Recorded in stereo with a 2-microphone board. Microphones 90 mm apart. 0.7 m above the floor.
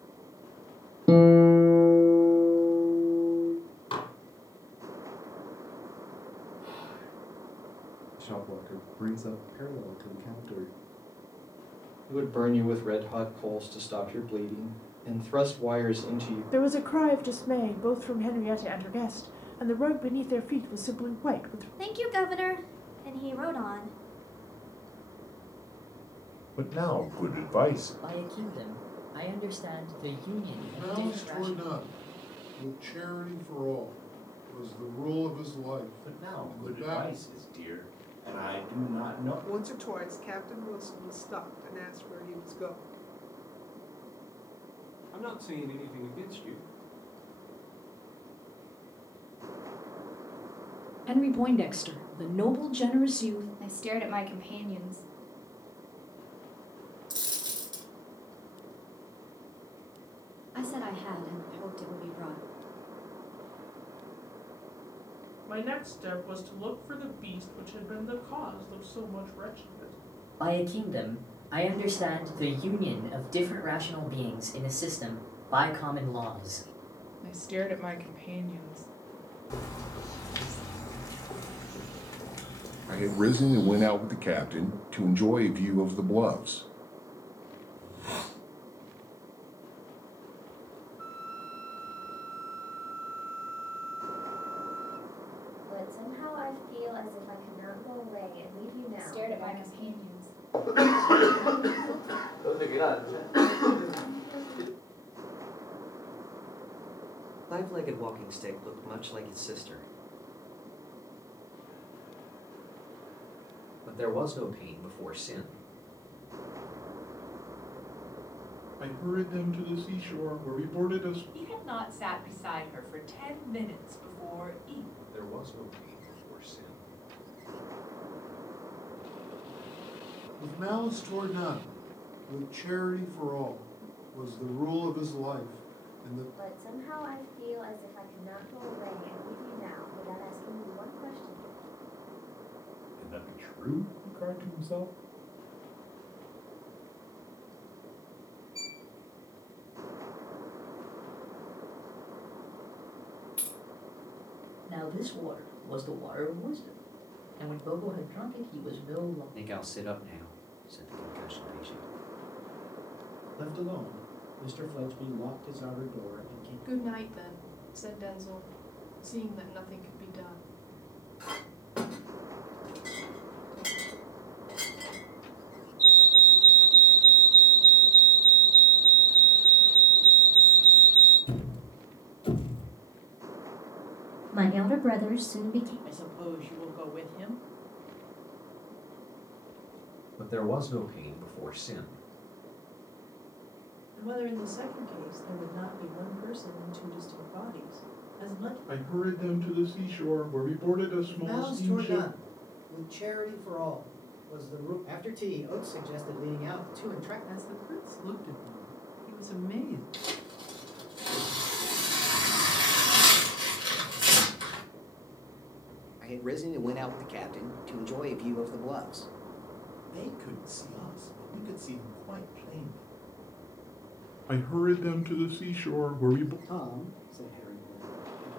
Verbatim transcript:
Shop walker brings up parallel to encounter. He would burn you with red-hot coals to stop your bleeding, and thrust wires into you. There was a cry of dismay, both from Henrietta and her guest, and the rug beneath their feet was simply white with... Thank you, Governor. And he rode on. But now, good advice. By a kingdom, I understand the union of malice toward none, with charity for all, was the rule of his life. But now, good advice is dear, and I do not know. Once or twice, Captain Wilson was stopped and asked where he was going. I'm not saying anything against you. Henry Poindexter, the noble, generous youth. I stared at my companions. I said I had and hoped it would be brought. My next step was to look for the beast which had been the cause of so much wretchedness. By a kingdom, I understand the union of different rational beings in a system by common laws. I stared at my companions. I had risen and went out with the captain to enjoy a view of the bluffs. But somehow I feel as if I cannot go away and leave you now. I stared at my companions. Five-legged walking stick looked much like his sister. But there was no pain before sin. I hurried them to the seashore where we boarded us. He had not sat beside her for ten minutes before Eve. There was no pain before sin. With malice toward none, with charity for all, was the rule of his life. And the but somehow I feel as if I cannot go away and leave you now without asking you one question. Can that be true? He cried to himself. Now this water was the water of wisdom, and when Bobo had drunk it, he was no longer. I think I'll sit up now, said the concussion patient. Left alone, Mister Fledgeby locked his outer door and came. Good night, then, said Denzel, seeing that nothing could be done. My elder brother soon became... I suppose you will go with him? But there was no pain before sin. And whether in the second case there would not be one person in two distinct bodies, as much... I hurried them to the seashore where we boarded a small steamship. With charity for all was the rule. After tea, Oates suggested leading out the two and track. As the prince looked at them, he was amazed. I had risen and went out with the captain to enjoy a view of the bluffs. They couldn't see us, but we could see them quite plainly. I hurried them to the seashore where we... Tom, said Harry,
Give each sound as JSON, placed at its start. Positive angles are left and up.
{"t": 1.1, "sound": "a guitar", "side_deg": -45, "distance_m": 0.7}
{"t": 3.9, "sound": "dishes clattering", "side_deg": 70, "distance_m": 1.1}
{"t": 6.6, "sound": "whispering", "side_deg": -30, "distance_m": 3.0}
{"t": 8.2, "sound": "a man speaking", "side_deg": 35, "distance_m": 1.4}
{"t": 12.1, "sound": "a man speaking", "side_deg": -20, "distance_m": 1.7}
{"t": 16.5, "sound": "a woman speaking", "side_deg": 25, "distance_m": 0.5}
{"t": 21.8, "sound": "a woman speaking", "side_deg": -5, "distance_m": 0.8}
{"t": 26.6, "sound": "a man speaking", "side_deg": 35, "distance_m": 0.7}
{"t": 28.0, "sound": "a man speaking", "side_deg": -50, "distance_m": 0.7}
{"t": 30.6, "sound": "a man speaking", "side_deg": -15, "distance_m": 1.7}
{"t": 36.0, "sound": "a man speaking", "side_deg": -55, "distance_m": 2.5}
{"t": 39.5, "sound": "a woman speaking", "side_deg": 10, "distance_m": 0.7}
{"t": 45.1, "sound": "a man speaking", "side_deg": -20, "distance_m": 1.5}
{"t": 51.1, "sound": "a woman speaking", "side_deg": 10, "distance_m": 0.8}
{"t": 53.6, "sound": "a woman speaking", "side_deg": -15, "distance_m": 1.0}
{"t": 57.1, "sound": "a dropped coin", "side_deg": -50, "distance_m": 0.9}
{"t": 60.5, "sound": "a woman speaking", "side_deg": -15, "distance_m": 1.4}
{"t": 65.5, "sound": "a woman speaking", "side_deg": -25, "distance_m": 1.5}
{"t": 70.4, "sound": "a man speaking", "side_deg": -40, "distance_m": 1.6}
{"t": 77.2, "sound": "a woman speaking", "side_deg": -10, "distance_m": 0.6}
{"t": 79.5, "sound": "a bird", "side_deg": 35, "distance_m": 0.9}
{"t": 82.9, "sound": "a man speaking", "side_deg": -20, "distance_m": 0.5}
{"t": 87.8, "sound": "a hiss", "side_deg": -25, "distance_m": 1.0}
{"t": 91.0, "sound": "a flute", "side_deg": 10, "distance_m": 0.6}
{"t": 95.7, "sound": "a woman speaking", "side_deg": -65, "distance_m": 2.5}
{"t": 98.9, "sound": "a woman speaking", "side_deg": -60, "distance_m": 1.5}
{"t": 100.5, "sound": "a cough", "side_deg": 45, "distance_m": 0.6}
{"t": 107.5, "sound": "a man speaking", "side_deg": -15, "distance_m": 1.0}
{"t": 113.9, "sound": "a man speaking", "side_deg": -25, "distance_m": 2.0}
{"t": 118.8, "sound": "a man speaking", "side_deg": -25, "distance_m": 2.0}
{"t": 121.3, "sound": "a woman speaking", "side_deg": -10, "distance_m": 1.9}
{"t": 125.0, "sound": "a man speaking", "side_deg": -55, "distance_m": 2.5}
{"t": 130.4, "sound": "a man speaking", "side_deg": -30, "distance_m": 1.4}
{"t": 136.4, "sound": "a woman speaking", "side_deg": -20, "distance_m": 1.6}
{"t": 143.0, "sound": "a man speaking", "side_deg": -15, "distance_m": 1.1}
{"t": 148.6, "sound": "a violin", "side_deg": -40, "distance_m": 0.7}
{"t": 153.4, "sound": "keys jangling", "side_deg": 15, "distance_m": 1.2}
{"t": 154.7, "sound": "a man speaking", "side_deg": -70, "distance_m": 2.0}
{"t": 159.3, "sound": "a man speaking", "side_deg": 5, "distance_m": 1.4}
{"t": 163.4, "sound": "a man speaking", "side_deg": -50, "distance_m": 2.5}
{"t": 166.7, "sound": "a woman speaking", "side_deg": 10, "distance_m": 1.5}
{"t": 171.2, "sound": "a clink", "side_deg": -10, "distance_m": 1.5}
{"t": 175.8, "sound": "a fire alarm", "side_deg": -35, "distance_m": 2.5}
{"t": 181.3, "sound": "a thud", "side_deg": 75, "distance_m": 0.5}
{"t": 184.3, "sound": "a woman speaking", "side_deg": -30, "distance_m": 1.0}
{"t": 185.8, "sound": "a woman speaking", "side_deg": -10, "distance_m": 0.8}
{"t": 190.2, "sound": "a man speaking", "side_deg": 25, "distance_m": 1.1}
{"t": 193.9, "sound": "a woman speaking", "side_deg": -60, "distance_m": 2.5}
{"t": 198.7, "sound": "a man speaking", "side_deg": -30, "distance_m": 2.5}
{"t": 201.1, "sound": "a man speaking", "side_deg": -60, "distance_m": 2.0}
{"t": 204.8, "sound": "a man speaking", "side_deg": -50, "distance_m": 2.5}
{"t": 207.3, "sound": "a woman speaking", "side_deg": 20, "distance_m": 0.8}
{"t": 209.9, "sound": "tearing paper", "side_deg": -65, "distance_m": 1.9}
{"t": 216.0, "sound": "a man speaking", "side_deg": -5, "distance_m": 0.7}
{"t": 219.9, "sound": "a man speaking", "side_deg": -25, "distance_m": 1.7}
{"t": 224.3, "sound": "a man speaking", "side_deg": 25, "distance_m": 0.6}
{"t": 226.4, "sound": "a man speaking", "side_deg": 50, "distance_m": 1.2}